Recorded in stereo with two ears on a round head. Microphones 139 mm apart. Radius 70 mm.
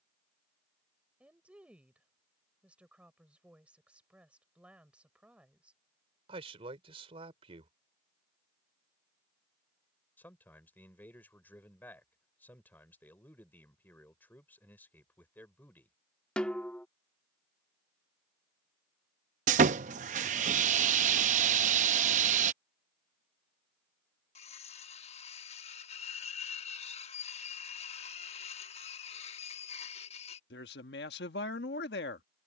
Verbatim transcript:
"Indeed?" Mister Cropper's voice expressed bland surprise. "I should like to slap you." Sometimes the invaders were driven back. Sometimes they eluded the Imperial troops and escaped with their booty. There's a massive iron ore there.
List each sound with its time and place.
1.2 s a woman speaking: 10° right (ahead or behind)
6.3 s a man speaking: 40° right (ahead or behind)
10.2 s a man speaking: 10° left (ahead or behind)
16.4 s a snare drum: 5° left (ahead or behind)
19.5 s sawing: 50° right (ahead or behind)
24.4 s cutlery clinking: 40° left (ahead or behind)
30.5 s a man speaking: 75° left (ahead or behind)